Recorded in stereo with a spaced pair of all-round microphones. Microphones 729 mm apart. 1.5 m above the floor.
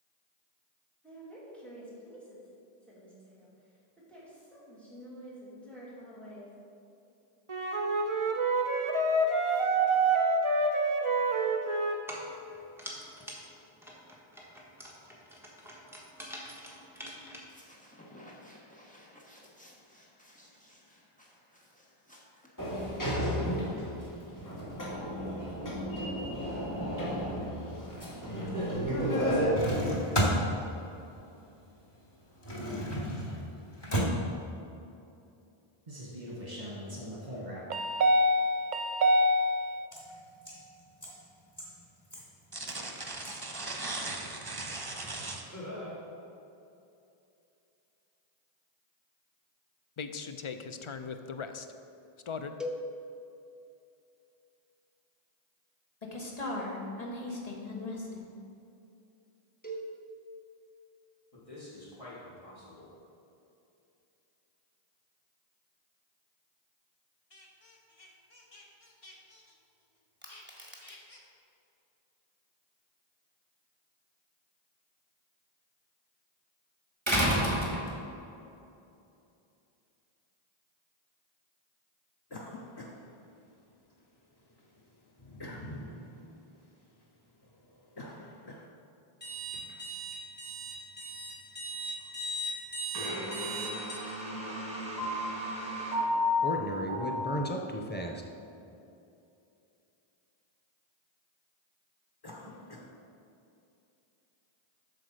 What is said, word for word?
"They are very curious places," said Missus Hale, "but there is so much noise and dirt always." This is beautifully shown in some of the photographs. Bates should take his turn with the rest. Stoddard. Like a star, unhasting, unresting. But this is quite impossible. Ordinary wood burns up too fast.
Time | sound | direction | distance
1.0 | a woman speaking | centre (ahead or behind) | 3 m
7.5 | a flute | 45° right (ahead or behind) | 0.8 m
12.1 | keys jangling | 5° right (ahead or behind) | 1.2 m
17.5 | a squeak | 10° left (ahead or behind) | 1.3 m
22.6 | a sliding door | 25° left (ahead or behind) | 2 m
29.6 | a drawer | 35° left (ahead or behind) | 1.4 m
35.9 | a man speaking | 55° right (ahead or behind) | 1.8 m
37.7 | a chime | 85° right | 0.7 m
39.9 | dripping | 35° left (ahead or behind) | 2.5 m
42.5 | tearing paper | 35° right (ahead or behind) | 0.8 m
45.5 | laughter | 25° left (ahead or behind) | 3 m
50.0 | a man speaking | 45° left (ahead or behind) | 0.5 m
52.6 | a cowbell | centre (ahead or behind) | 0.5 m
56.0 | a woman speaking | 60° left (ahead or behind) | 1.6 m
59.6 | a cowbell | 10° left (ahead or behind) | 1.4 m
61.3 | a man speaking | 50° left (ahead or behind) | 3.5 m
67.3 | a squeak | 50° left (ahead or behind) | 1.1 m
70.2 | crushing | 15° right (ahead or behind) | 1.4 m
77.1 | a door slam | 40° right (ahead or behind) | 1.8 m
82.3 | a cough | 35° left (ahead or behind) | 0.7 m
89.2 | an alarm clock | 15° left (ahead or behind) | 2 m
92.9 | a blender | 25° left (ahead or behind) | 1.7 m
95.0 | a piano | 65° left (ahead or behind) | 2.5 m
96.4 | a man speaking | 15° left (ahead or behind) | 0.8 m
102.2 | a cough | 30° left (ahead or behind) | 1.3 m